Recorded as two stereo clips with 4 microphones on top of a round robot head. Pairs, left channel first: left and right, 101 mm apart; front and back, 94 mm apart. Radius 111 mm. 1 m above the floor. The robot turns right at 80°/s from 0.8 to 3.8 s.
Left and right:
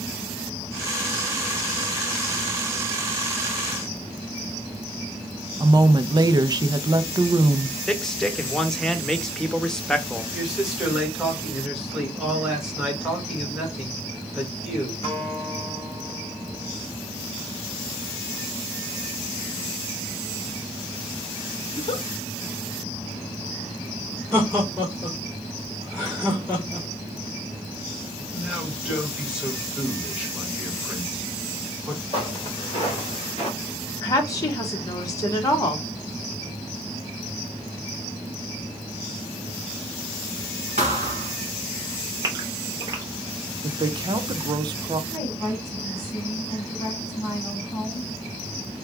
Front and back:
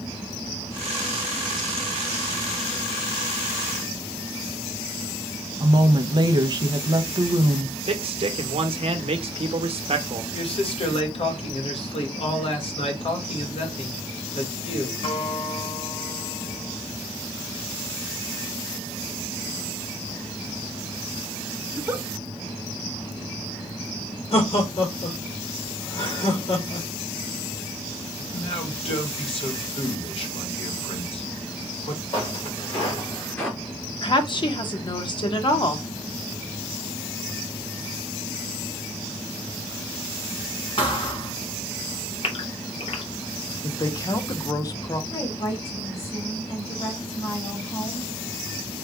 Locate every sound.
5.6 s a woman speaking: 140° right, 0.6 m
7.9 s a man speaking: 175° left, 1.0 m
10.3 s a man speaking: 5° right, 1.6 m
15.0 s a guitar: 25° left, 1.6 m
21.7 s a giggle: 120° left, 0.7 m
24.3 s laughter: 15° left, 3 m
28.2 s a man speaking: 10° right, 1.5 m
32.1 s footsteps: 25° left, 2 m; by 33.5 s 65° left, 1.0 m
34.0 s a woman speaking: 35° left, 1.0 m
40.8 s a thud: 60° right, 1.2 m
42.2 s a gasp: 30° right, 1.0 m
43.6 s a woman speaking: 50° right, 0.7 m
45.1 s a woman speaking: 25° left, 2.5 m